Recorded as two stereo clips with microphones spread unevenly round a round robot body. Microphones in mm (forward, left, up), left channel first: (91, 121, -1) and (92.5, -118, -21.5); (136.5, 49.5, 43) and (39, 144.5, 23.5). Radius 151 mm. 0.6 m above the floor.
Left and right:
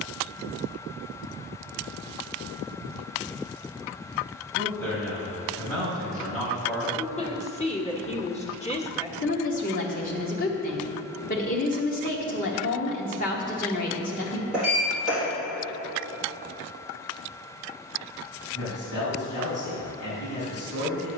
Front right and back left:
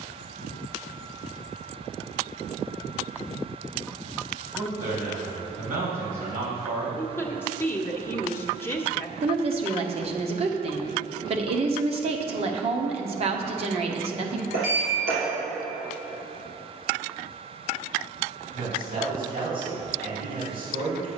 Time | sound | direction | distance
4.5 | a man speaking | 175° left | 3.5 m
7.0 | a woman speaking | 35° left | 1.6 m
9.2 | a woman speaking | 150° left | 1.1 m
14.5 | a sliding door | 175° right | 3 m
18.5 | a man speaking | 135° left | 3.5 m